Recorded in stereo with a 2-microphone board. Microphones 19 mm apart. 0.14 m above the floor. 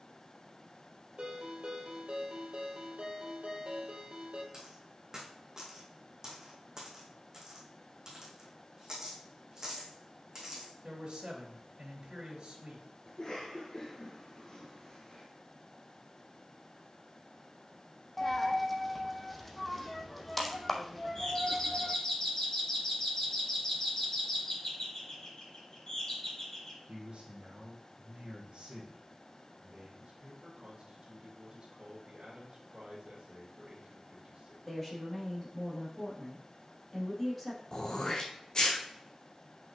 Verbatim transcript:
There were seven, an imperial suite. He was now near the city. The newspaper constituted what is called the Adams Prize Essay for eighteen fifty-six. There she remained more than a fortnight, and with the exception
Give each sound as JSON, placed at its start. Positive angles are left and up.
{"t": 1.2, "sound": "a ringtone", "side_deg": -70, "distance_m": 3.0}
{"t": 4.5, "sound": "a dropped coin", "side_deg": -30, "distance_m": 3.0}
{"t": 10.8, "sound": "a man speaking", "side_deg": -50, "distance_m": 3.0}
{"t": 13.1, "sound": "a cough", "side_deg": 25, "distance_m": 2.0}
{"t": 18.2, "sound": "a dropped coin", "side_deg": 5, "distance_m": 1.0}
{"t": 21.1, "sound": "a doorbell", "side_deg": 30, "distance_m": 4.0}
{"t": 26.9, "sound": "a man speaking", "side_deg": -60, "distance_m": 3.0}
{"t": 30.0, "sound": "a man speaking", "side_deg": -45, "distance_m": 2.5}
{"t": 34.6, "sound": "a woman speaking", "side_deg": 10, "distance_m": 4.0}
{"t": 37.7, "sound": "throat clearing", "side_deg": 40, "distance_m": 1.7}